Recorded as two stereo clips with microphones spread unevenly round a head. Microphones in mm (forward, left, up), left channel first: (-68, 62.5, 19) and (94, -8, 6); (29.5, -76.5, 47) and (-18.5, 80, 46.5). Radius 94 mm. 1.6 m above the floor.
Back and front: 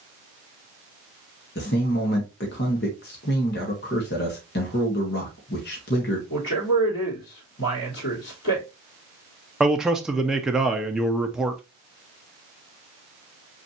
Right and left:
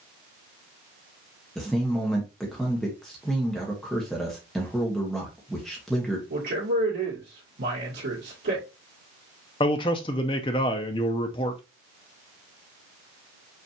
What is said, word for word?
The same moment, the convict screamed out a curse at us and hurled a rock, which splintered. Whichever it is, my answer is fit. I will trust to the naked eye and your report.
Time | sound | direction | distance
1.6 | a man speaking | 160° right | 1.4 m
6.3 | a man speaking | 140° left | 3 m
9.6 | a man speaking | 115° right | 0.5 m